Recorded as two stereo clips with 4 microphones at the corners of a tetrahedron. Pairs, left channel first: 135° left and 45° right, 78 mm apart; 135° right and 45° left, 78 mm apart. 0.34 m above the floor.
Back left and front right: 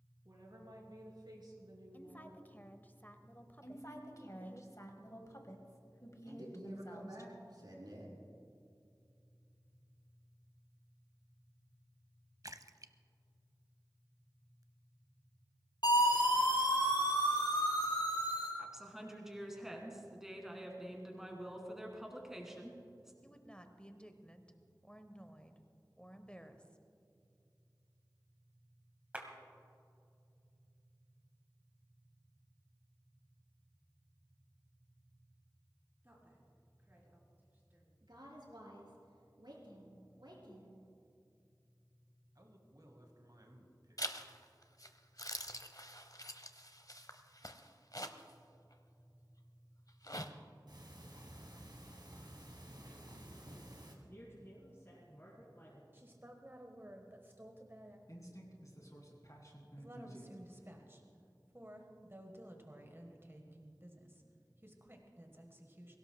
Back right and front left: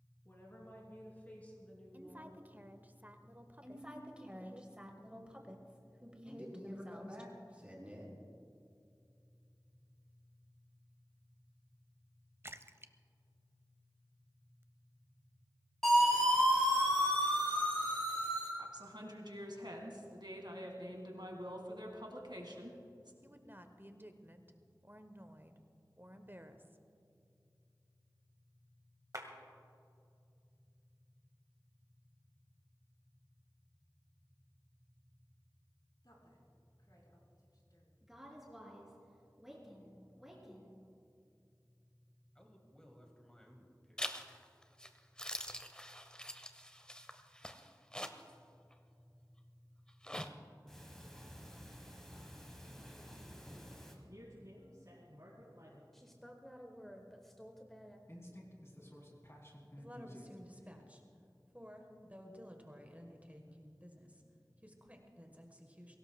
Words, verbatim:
Whatever might be the face of the new Inside the carriage sat little puppets. Inside the carriage sat little puppets who behaved themselves. Did we ever come back? Said Ned. A hundred years hence, the date I have named in my will for their publication. You would not be indignant, or annoyed, or embarrassed. Not bad, cried Uncle sternly. God is wise. Waken, waken. I look well after my own picture. Near to him sat Margaret Lyman. She spoke not a word, but stole to bed. Instinct is the source of passion. His letter was soon dispatched, for, though dilatory in undertaking business, he was quick in its execution.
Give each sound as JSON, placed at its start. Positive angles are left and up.
{"t": 0.2, "sound": "a woman speaking", "azimuth_deg": -80, "distance_m": 4.0}
{"t": 1.9, "sound": "a woman speaking", "azimuth_deg": 90, "distance_m": 0.9}
{"t": 3.6, "sound": "a woman speaking", "azimuth_deg": 115, "distance_m": 2.0}
{"t": 6.3, "sound": "a man speaking", "azimuth_deg": -30, "distance_m": 4.5}
{"t": 12.4, "sound": "a splash", "azimuth_deg": -10, "distance_m": 0.6}
{"t": 15.8, "sound": "a siren", "azimuth_deg": 140, "distance_m": 6.5}
{"t": 18.6, "sound": "a woman speaking", "azimuth_deg": 40, "distance_m": 2.5}
{"t": 23.2, "sound": "a woman speaking", "azimuth_deg": 70, "distance_m": 1.0}
{"t": 29.1, "sound": "a clap", "azimuth_deg": 20, "distance_m": 1.8}
{"t": 36.0, "sound": "a woman speaking", "azimuth_deg": -110, "distance_m": 5.0}
{"t": 38.0, "sound": "a woman speaking", "azimuth_deg": -40, "distance_m": 4.5}
{"t": 42.4, "sound": "a man speaking", "azimuth_deg": -55, "distance_m": 2.5}
{"t": 44.0, "sound": "a zipper", "azimuth_deg": 145, "distance_m": 0.8}
{"t": 50.7, "sound": "ticking", "azimuth_deg": -50, "distance_m": 2.0}
{"t": 54.0, "sound": "a man speaking", "azimuth_deg": 80, "distance_m": 4.0}
{"t": 55.9, "sound": "a woman speaking", "azimuth_deg": -50, "distance_m": 1.0}
{"t": 58.1, "sound": "a man speaking", "azimuth_deg": 175, "distance_m": 3.5}
{"t": 59.8, "sound": "a woman speaking", "azimuth_deg": -15, "distance_m": 1.7}